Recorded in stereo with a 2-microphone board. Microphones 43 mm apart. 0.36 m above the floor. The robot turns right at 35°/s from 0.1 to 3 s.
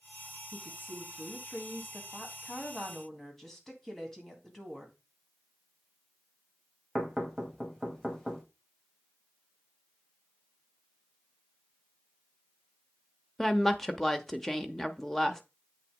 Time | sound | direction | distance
0.5 | a woman speaking | 85° left | 2.5 m
7.0 | knocking | 10° left (ahead or behind) | 2 m
13.4 | a woman speaking | 10° left (ahead or behind) | 0.8 m